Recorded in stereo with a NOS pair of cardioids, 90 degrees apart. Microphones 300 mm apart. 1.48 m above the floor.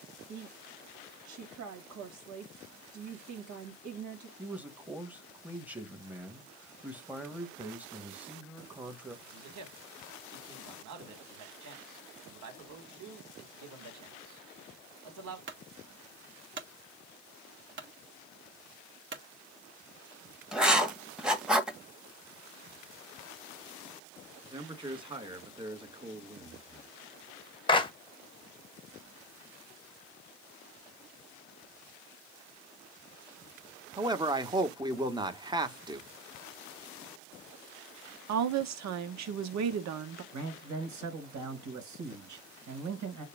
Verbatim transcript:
Thief, she cried coarsely. Do you think I'm ignorant? He was a coarse, clean-shaven man, whose fiery face was a singular contrast. He's a hip. He can come out of it with that chance. What I propose to do is give him the chance. Let's allow... The temperature is higher, but there is a cold wind. However, I hope we will not have to. All this time, she was waited on. Grant then settled down to a siege, and Lincoln at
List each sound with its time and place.
0.3 s a woman speaking: 65° right, 1.7 m
4.4 s a man speaking: 5° right, 1.3 m
9.2 s a man speaking: 60° right, 2 m
15.5 s a clunk: 40° right, 1.4 m
20.5 s writing: 5° right, 1.2 m
24.4 s a man speaking: 15° right, 2.0 m
27.7 s a clap: 15° left, 1.0 m
34.0 s a man speaking: 15° right, 0.9 m
38.3 s a woman speaking: 60° right, 0.9 m
40.3 s a man speaking: 65° right, 2.5 m